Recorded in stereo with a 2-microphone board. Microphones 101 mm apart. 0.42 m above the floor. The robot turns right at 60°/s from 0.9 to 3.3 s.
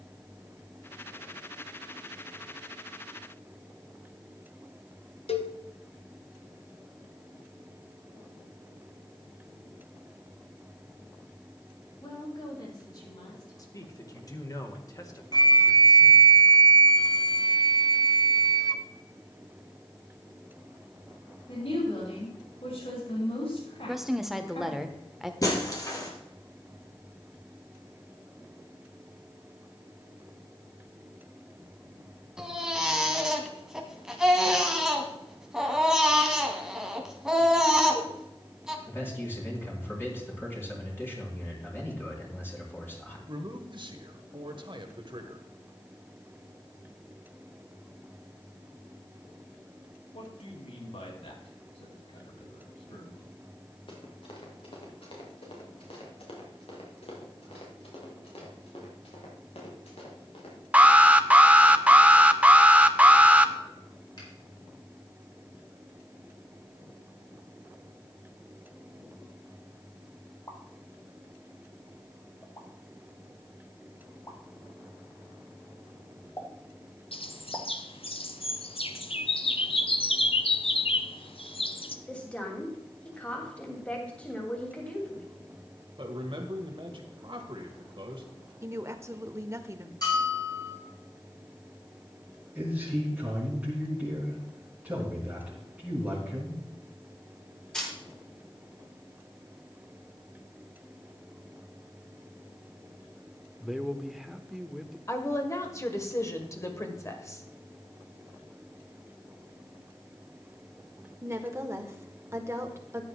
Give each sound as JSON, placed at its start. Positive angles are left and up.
{"t": 5.3, "sound": "a cowbell", "side_deg": 80, "distance_m": 1.0}
{"t": 12.0, "sound": "a woman speaking", "side_deg": 45, "distance_m": 4.0}
{"t": 13.6, "sound": "a man speaking", "side_deg": 35, "distance_m": 1.7}
{"t": 15.3, "sound": "a flute", "side_deg": 45, "distance_m": 0.8}
{"t": 21.5, "sound": "a woman speaking", "side_deg": 75, "distance_m": 5.0}
{"t": 23.9, "sound": "a woman speaking", "side_deg": 0, "distance_m": 1.0}
{"t": 25.4, "sound": "breaking glass", "side_deg": 35, "distance_m": 2.5}
{"t": 32.4, "sound": "a baby crying", "side_deg": -5, "distance_m": 1.7}
{"t": 38.9, "sound": "a man speaking", "side_deg": 25, "distance_m": 4.0}
{"t": 43.3, "sound": "a man speaking", "side_deg": -50, "distance_m": 1.3}
{"t": 50.1, "sound": "a man speaking", "side_deg": 75, "distance_m": 3.5}
{"t": 53.9, "sound": "running footsteps", "side_deg": 55, "distance_m": 3.5}
{"t": 60.7, "sound": "an alarm", "side_deg": -15, "distance_m": 0.7}
{"t": 64.2, "sound": "a finger snap", "side_deg": 45, "distance_m": 6.5}
{"t": 70.5, "sound": "a pop", "side_deg": 30, "distance_m": 1.2}
{"t": 77.1, "sound": "a bird", "side_deg": 65, "distance_m": 0.7}
{"t": 82.1, "sound": "a woman speaking", "side_deg": 15, "distance_m": 3.0}
{"t": 86.0, "sound": "a man speaking", "side_deg": -55, "distance_m": 1.9}
{"t": 88.6, "sound": "a woman speaking", "side_deg": -25, "distance_m": 0.9}
{"t": 90.0, "sound": "a bell", "side_deg": 40, "distance_m": 6.5}
{"t": 92.5, "sound": "a man speaking", "side_deg": -15, "distance_m": 4.0}
{"t": 97.7, "sound": "a camera shutter", "side_deg": 10, "distance_m": 5.5}
{"t": 103.6, "sound": "a man speaking", "side_deg": 0, "distance_m": 0.8}
{"t": 105.1, "sound": "a woman speaking", "side_deg": 30, "distance_m": 1.6}
{"t": 111.2, "sound": "a woman speaking", "side_deg": -25, "distance_m": 1.4}